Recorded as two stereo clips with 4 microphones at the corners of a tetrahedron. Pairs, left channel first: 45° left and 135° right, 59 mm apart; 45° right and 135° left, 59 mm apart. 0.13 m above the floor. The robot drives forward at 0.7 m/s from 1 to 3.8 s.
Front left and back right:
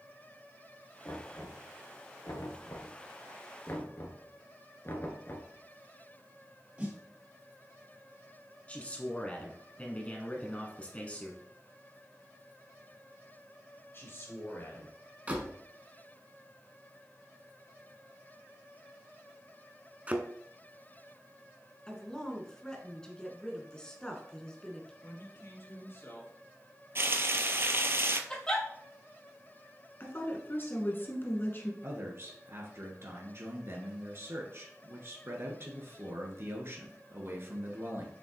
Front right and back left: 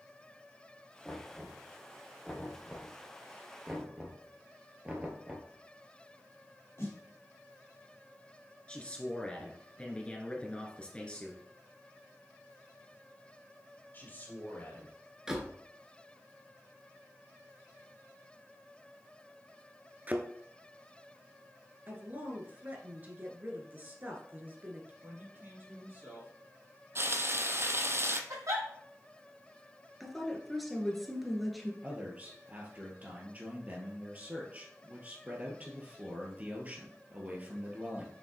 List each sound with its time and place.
1.1 s knocking: 25° left, 2.5 m; by 5.5 s 75° left, 1.4 m
6.8 s a snare drum: 70° right, 3.5 m
8.7 s a man speaking: 5° left, 1.3 m
13.9 s a man speaking: 5° left, 3 m
15.3 s a door slam: 160° right, 1.3 m
20.1 s a thud: 175° left, 0.7 m
21.9 s a woman speaking: 110° left, 1.5 m
25.0 s a man speaking: 85° left, 3 m
26.9 s frying: straight behind, 0.7 m
28.3 s a giggle: 120° left, 1.8 m
30.0 s a woman speaking: 45° left, 1.6 m
31.8 s a man speaking: 165° right, 1.9 m